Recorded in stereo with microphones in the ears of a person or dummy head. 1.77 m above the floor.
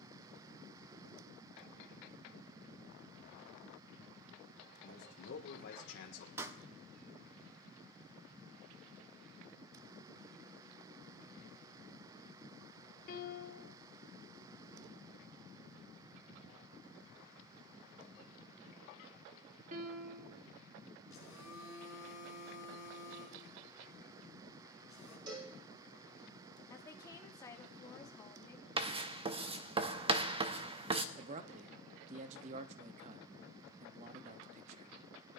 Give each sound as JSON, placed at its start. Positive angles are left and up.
{"t": 4.8, "sound": "a man speaking", "side_deg": 70, "distance_m": 1.8}
{"t": 6.4, "sound": "a pop", "side_deg": -20, "distance_m": 0.7}
{"t": 13.1, "sound": "a piano", "side_deg": 60, "distance_m": 2.0}
{"t": 19.7, "sound": "a piano", "side_deg": -50, "distance_m": 1.0}
{"t": 21.1, "sound": "a phone buzzing", "side_deg": -15, "distance_m": 5.5}
{"t": 25.3, "sound": "a cowbell", "side_deg": -35, "distance_m": 3.5}
{"t": 26.7, "sound": "a woman speaking", "side_deg": 25, "distance_m": 1.0}
{"t": 28.8, "sound": "writing", "side_deg": -25, "distance_m": 0.5}
{"t": 31.1, "sound": "a man speaking", "side_deg": -50, "distance_m": 0.8}